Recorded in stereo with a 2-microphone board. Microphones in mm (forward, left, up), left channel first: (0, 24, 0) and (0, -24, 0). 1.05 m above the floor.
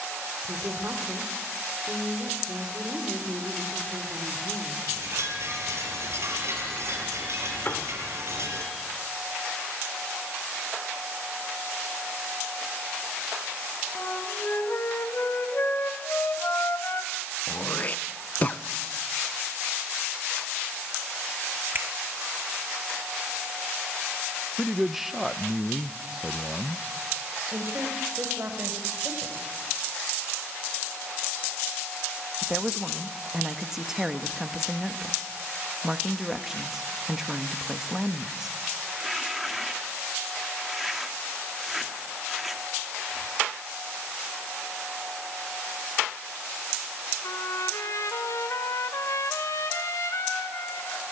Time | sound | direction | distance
0.4 | a woman speaking | 50° right (ahead or behind) | 3.5 m
4.9 | a chime | 60° right (ahead or behind) | 6.5 m
7.7 | a piano | 35° left (ahead or behind) | 2.5 m
13.9 | a flute | 45° left (ahead or behind) | 1.7 m
17.5 | throat clearing | 30° left (ahead or behind) | 0.8 m
21.8 | a finger snap | 45° right (ahead or behind) | 0.6 m
24.6 | a man speaking | 5° right (ahead or behind) | 0.7 m
27.5 | a woman speaking | 50° right (ahead or behind) | 4.5 m
32.4 | a woman speaking | 10° right (ahead or behind) | 1.3 m
38.9 | tearing paper | 5° right (ahead or behind) | 1.9 m
47.2 | a trumpet | 80° left | 2 m